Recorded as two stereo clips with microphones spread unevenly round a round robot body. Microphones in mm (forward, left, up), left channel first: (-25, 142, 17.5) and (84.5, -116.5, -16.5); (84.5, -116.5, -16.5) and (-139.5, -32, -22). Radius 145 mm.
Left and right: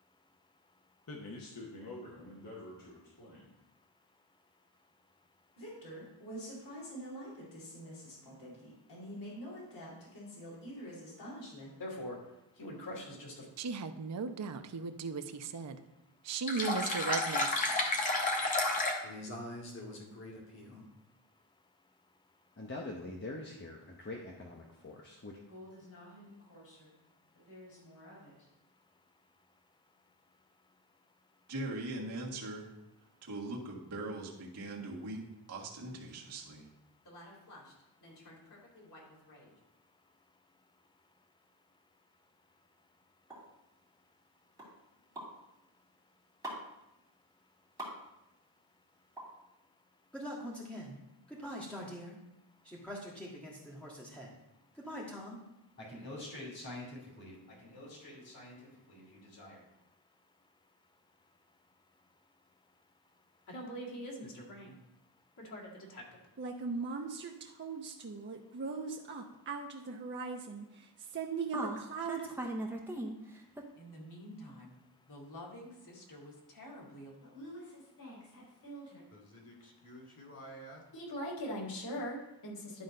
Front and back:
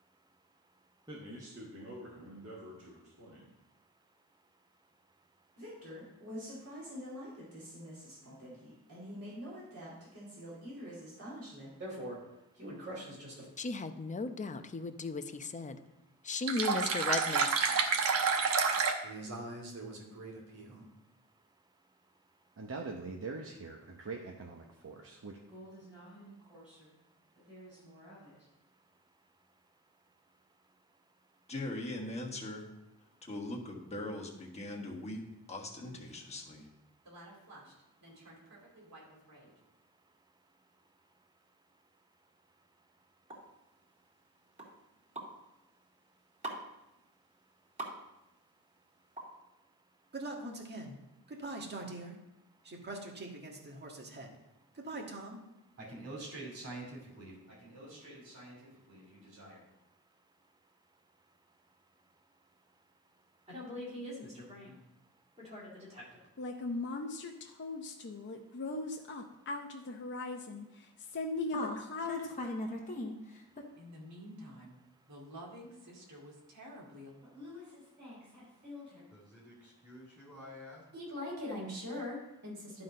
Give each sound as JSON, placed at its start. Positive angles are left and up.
{"t": 1.1, "sound": "a man speaking", "azimuth_deg": 90, "distance_m": 0.9}
{"t": 5.6, "sound": "a woman speaking", "azimuth_deg": 125, "distance_m": 3.0}
{"t": 11.8, "sound": "a man speaking", "azimuth_deg": 105, "distance_m": 3.0}
{"t": 13.6, "sound": "a woman speaking", "azimuth_deg": -80, "distance_m": 0.6}
{"t": 16.5, "sound": "a running tap", "azimuth_deg": 180, "distance_m": 0.9}
{"t": 19.0, "sound": "a man speaking", "azimuth_deg": 165, "distance_m": 2.5}
{"t": 22.6, "sound": "a man speaking", "azimuth_deg": 165, "distance_m": 0.7}
{"t": 25.5, "sound": "a woman speaking", "azimuth_deg": 95, "distance_m": 4.0}
{"t": 31.5, "sound": "a man speaking", "azimuth_deg": -80, "distance_m": 1.5}
{"t": 37.0, "sound": "a woman speaking", "azimuth_deg": 145, "distance_m": 3.0}
{"t": 43.3, "sound": "a pop", "azimuth_deg": -140, "distance_m": 2.5}
{"t": 50.1, "sound": "a man speaking", "azimuth_deg": -160, "distance_m": 1.6}
{"t": 55.8, "sound": "a man speaking", "azimuth_deg": 165, "distance_m": 2.5}
{"t": 57.5, "sound": "a man speaking", "azimuth_deg": 130, "distance_m": 4.0}
{"t": 63.5, "sound": "a woman speaking", "azimuth_deg": 90, "distance_m": 2.0}
{"t": 66.4, "sound": "a woman speaking", "azimuth_deg": -40, "distance_m": 0.6}
{"t": 71.5, "sound": "a woman speaking", "azimuth_deg": -5, "distance_m": 0.8}
{"t": 73.8, "sound": "a woman speaking", "azimuth_deg": 140, "distance_m": 2.0}
{"t": 77.2, "sound": "a woman speaking", "azimuth_deg": 100, "distance_m": 5.5}
{"t": 79.1, "sound": "a man speaking", "azimuth_deg": 75, "distance_m": 2.5}
{"t": 80.9, "sound": "a woman speaking", "azimuth_deg": 125, "distance_m": 3.0}